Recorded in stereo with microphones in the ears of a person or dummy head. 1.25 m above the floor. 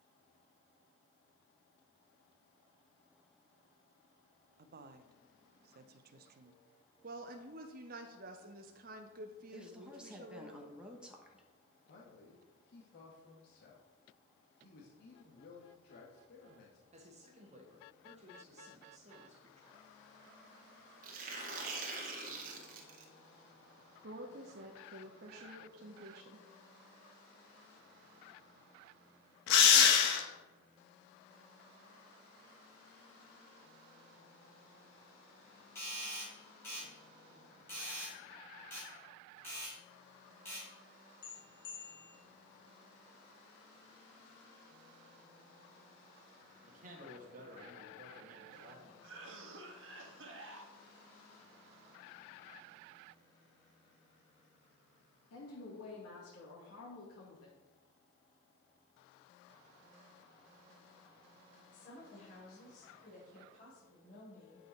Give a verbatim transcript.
Abide, said Sir Tristram. Well, and who has united us in this kind, good feeling? If the horse had been on the roadside. Finally, he thought for himself. He was even willing to try experiments. As his second labor, Hercules was sent to slay his creature. Dorothy's neck came crushing with temptation. End him away, master, or harm will come of it. Some of the houses, where they can't possibly know me,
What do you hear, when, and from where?
4.6 s a woman speaking: 45° right (ahead or behind), 0.6 m
7.0 s a woman speaking: 50° right (ahead or behind), 0.6 m
9.5 s a woman speaking: 5° right (ahead or behind), 0.9 m
11.9 s a man speaking: 60° left (ahead or behind), 1.6 m
16.9 s a man speaking: 30° right (ahead or behind), 1.2 m
21.0 s tearing paper: 55° right (ahead or behind), 1.7 m
24.0 s a woman speaking: 60° right (ahead or behind), 0.9 m
29.5 s a drill: 70° left (ahead or behind), 1.1 m
35.8 s a doorbell: 15° left (ahead or behind), 3 m
41.2 s a bell: 30° left (ahead or behind), 0.7 m
46.7 s a man speaking: 55° right (ahead or behind), 1.6 m
49.0 s a cough: 80° right, 1.6 m
55.3 s a woman speaking: 75° left (ahead or behind), 2 m
61.7 s a woman speaking: 45° left (ahead or behind), 4.5 m